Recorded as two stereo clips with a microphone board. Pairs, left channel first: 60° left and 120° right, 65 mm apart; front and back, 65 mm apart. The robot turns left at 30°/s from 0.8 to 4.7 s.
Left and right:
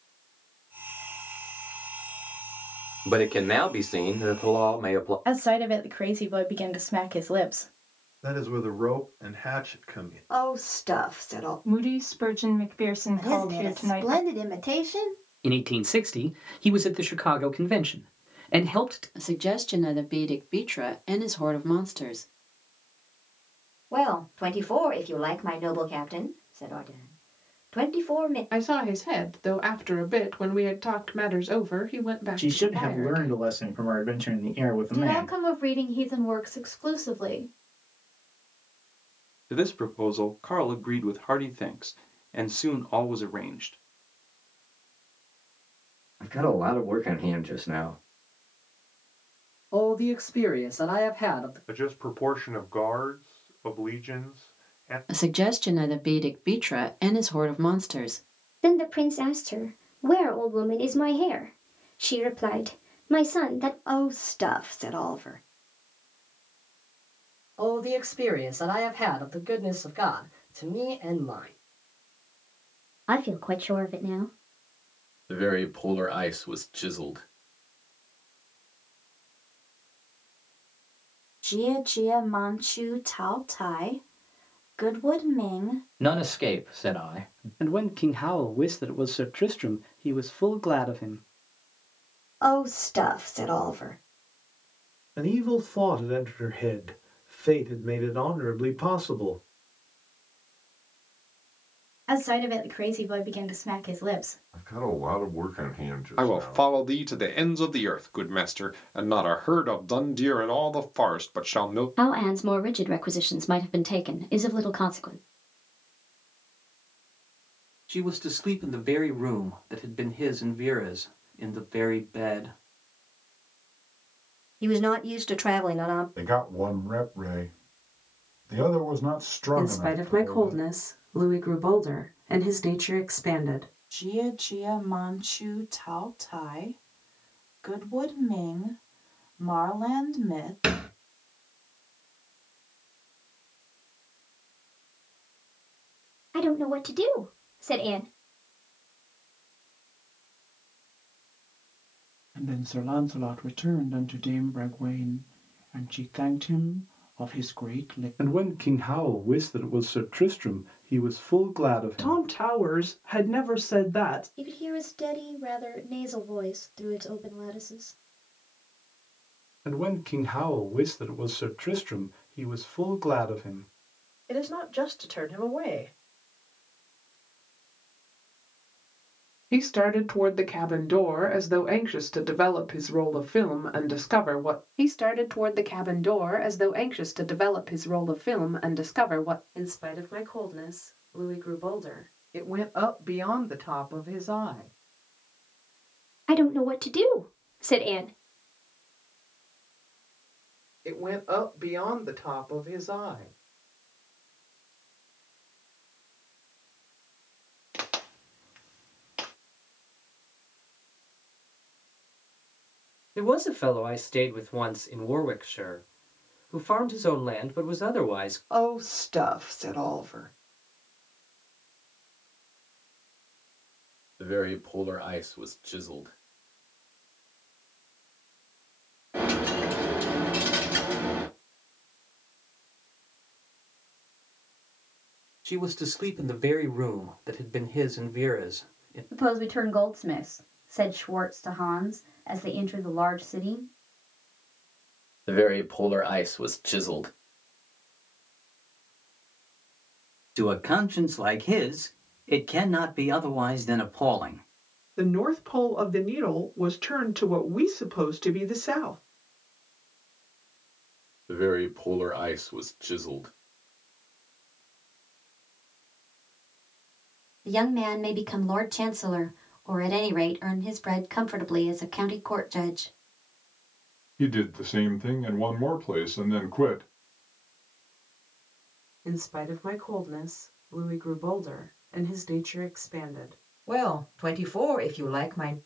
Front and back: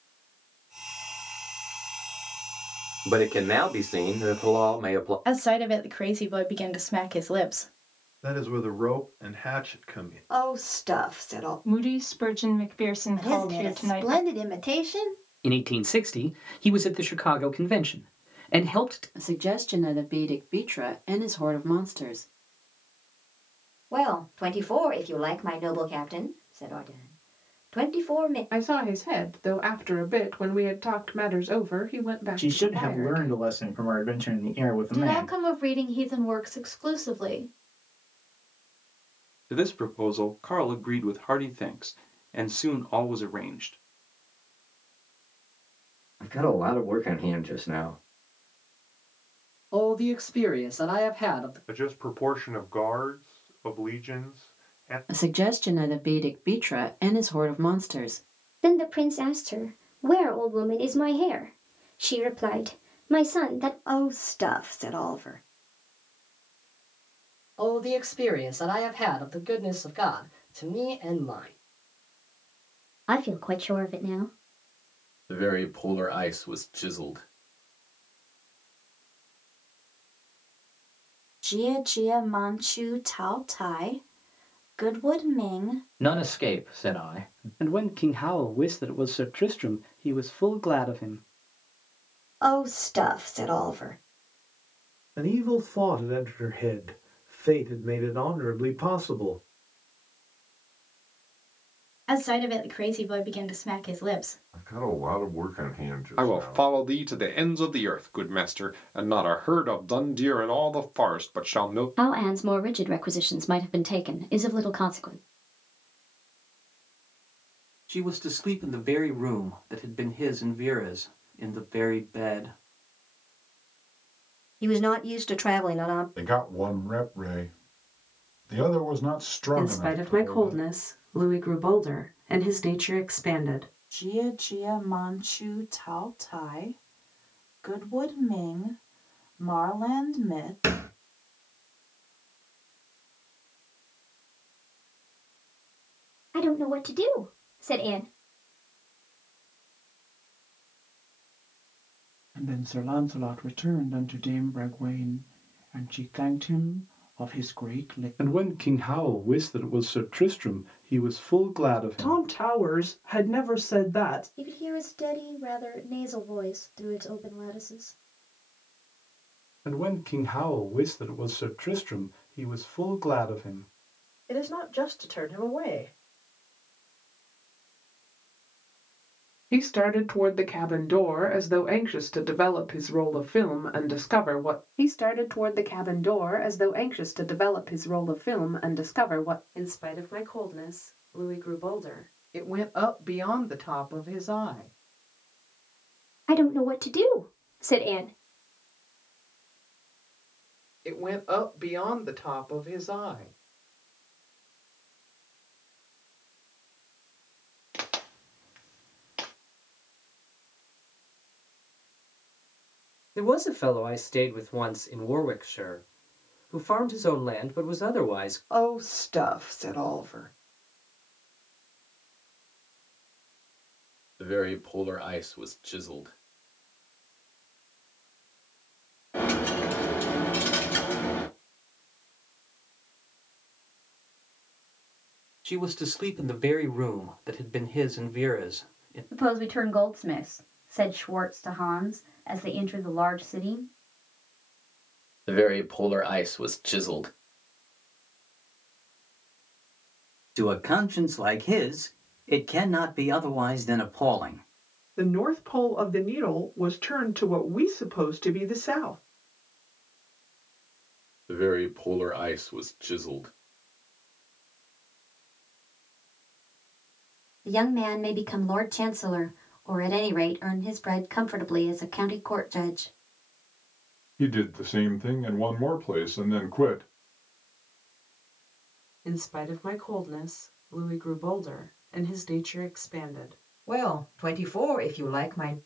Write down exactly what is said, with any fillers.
But it can now be seen that the law may apply. At sight of it, the crazy boy began to smack his lips. That is where the rope and hatchet come in. Oh, stuff, said old Moody Spurgeon McPherson called here tonight. Splendid imitation? In eighteen sixty, he was at the Chicago Convention and helped a suggestion of the Baedeck Bitra and his horde of monsters. Well, twenty-four, if you like, my noble captain, said Ardan. Twenty-four minutes. I saw his head, though after a bit, when we had talked matters over, he went back. She to should have learned a lesson from our adventure in the air with the man. The outcome of reading heathen works exclusively. To this proposal, Carl agreed with hearty thanks, and soon all was arranged. I've got a lot of work on hand just now. Oh, the experience that I have had of the... A just proportion of guards, of legions, and... A suggestion of the Baedeck Bitra and his horde of monsters. Then the prince asked her, "Where, old woman, is my hair?" She replied, "My son, that..." "Oh, stuff," said Oliver. Oh, the experience that I have had of the goodness of God to me and mine. I feel quite sure of it now. The very polar ice was chiseled. Jia Jia Manchu Tao Tai, Goodwood Ming. None escape, said I. And when King Howell wist that it was Sir Tristram, he was full glad of him. Oh, stuff, said Oliver. An evil thought had entered her head. Fate had made it honorably possible. At sight of it, the crazy boy began to smack his lips. I've got a lot of work on hand just now. I will now. follow thee to the ends of the earth, good master, and not a herd of dun deer in all the forest but shall milk. How Anne's more rigid requisitions might have been taken is of little consequence. She was to sleep in the very room that had been his and Vera's, in the very bed. He was not used to traveling on a... They got one rep, Ray. The other was not strong enough. In spite of my coldness, Louis grew bolder, and his nature expanded. Jia Jia Manchu Tao Tai, Goodwood Ming, Marland Myth. I don't know what to do, said Anne. And then Sir Launcelot returned unto Dame Bragwaine, and she thanked him of his great lick. And when King Howell wist that it was Sir Tristram, he was full glad of him. Tom Towers had never said that. He could hear a steady, rather nasal voice through its open lattices. And when King Howell wist that it was Sir Tristram, he was full glad of him. It is not just to turn him away. He started toward the cabin door as though anxious to develop his roll of film and discover what he started toward the cabin door as though anxious to develop his roll of film and discover what, in spite of my coldness, Louis grew bolder. It went up beyond the top of his eye. I don't know what to do, said Anne. It went up beyond the top of his eye. There was a fellow I stayed with once in Warwickshire, who farmed his own land, but was otherwise... Oh, stuff, said Oliver. The very polar ice was chiseled. She was to sleep in the very room that had been his and Vera's. It... Suppose we turn goldsmiths, said Schwartz to Hans, as they entered the large city. The very polar ice was chiseled. To a conscience like his, it cannot be otherwise than appalling. The North Pole of the needle was turned to what we suppose to be the South. The very polar ice was chiseled. The young man may become Lord Chancellor, or at any rate earn his bread comfortably as a county court judge. He did the same thing in one more place and then quit. In spite of my coldness, Louis grew bolder, and his nature expanded. Well, twenty-four, if you like, my...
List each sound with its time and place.
3.0 s a man speaking: 160° left, 0.9 m; by 5.2 s 110° left, 0.9 m
5.2 s a woman speaking: 105° right, 0.8 m
8.2 s a man speaking: 115° right, 1.2 m
10.3 s a woman speaking: 100° left, 1.2 m
11.7 s a woman speaking: 85° right, 1.4 m
13.2 s a woman speaking: 110° right, 1.0 m
15.4 s a man speaking: 60° right, 0.7 m
19.1 s a woman speaking: 145° left, 0.8 m
23.9 s a woman speaking: 105° left, 1.3 m
28.5 s a woman speaking: 150° left, 1.1 m
32.4 s a man speaking: 40° right, 1.0 m
34.9 s a woman speaking: 95° left, 1.3 m
39.5 s a man speaking: 35° left, 0.7 m
46.2 s a man speaking: 60° right, 1.4 m
49.7 s a man speaking: 70° left, 1.2 m
51.7 s a man speaking: 35° left, 0.7 m
55.1 s a woman speaking: 170° left, 0.7 m
58.6 s a woman speaking: 120° left, 1.0 m
63.9 s a woman speaking: 15° left, 0.6 m
67.6 s a man speaking: 100° right, 1.5 m
73.1 s a woman speaking: 120° right, 0.6 m
75.3 s a man speaking: 15° right, 1.0 m
81.4 s a woman speaking: 100° left, 1.0 m
86.0 s a man speaking: 40° right, 0.9 m
87.6 s a man speaking: 10° left, 0.6 m
92.4 s a woman speaking: 105° left, 1.4 m
95.2 s a man speaking: 165° left, 1.1 m
102.1 s a woman speaking: 85° right, 2.0 m
104.5 s a man speaking: straight behind, 1.7 m
106.2 s a man speaking: 140° left, 0.6 m
112.0 s a woman speaking: 125° left, 0.7 m
117.9 s a man speaking: 165° right, 1.2 m
124.6 s a woman speaking: 65° right, 0.6 m
126.2 s a man speaking: 85° right, 1.9 m
129.6 s a woman speaking: 115° right, 1.5 m
133.9 s a woman speaking: 40° right, 1.9 m
140.6 s a thud: 170° left, 0.6 m
146.3 s a woman speaking: 25° right, 0.9 m
152.3 s a woman speaking: 175° right, 0.7 m
158.2 s a man speaking: 120° right, 0.9 m
162.0 s a woman speaking: 10° left, 1.1 m
164.4 s a woman speaking: 15° right, 1.2 m
169.7 s a man speaking: 30° right, 1.5 m
174.3 s a woman speaking: 40° right, 1.6 m
179.5 s a woman speaking: 5° left, 1.0 m
184.8 s a woman speaking: 35° right, 0.8 m
189.6 s a woman speaking: 35° right, 1.6 m
192.3 s a woman speaking: 115° right, 0.7 m
196.3 s a woman speaking: 10° right, 0.8 m
200.8 s a woman speaking: 80° right, 1.5 m
207.7 s a crack: 150° right, 1.0 m
213.2 s a man speaking: straight ahead, 0.8 m
218.5 s a woman speaking: 50° right, 1.5 m
224.2 s a man speaking: 95° right, 1.7 m
229.1 s a dropped coin: 60° right, 1.1 m
235.4 s a man speaking: 110° right, 1.0 m
239.1 s a woman speaking: 130° right, 1.4 m
245.3 s a man speaking: 55° left, 0.8 m
250.4 s a man speaking: 160° right, 0.9 m
255.0 s a woman speaking: 40° right, 1.2 m
261.3 s a man speaking: 130° right, 0.9 m
267.4 s a woman speaking: 35° right, 1.8 m
274.2 s a man speaking: 10° left, 1.2 m
279.1 s a woman speaking: 85° right, 1.8 m
283.7 s a woman speaking: 30° right, 1.7 m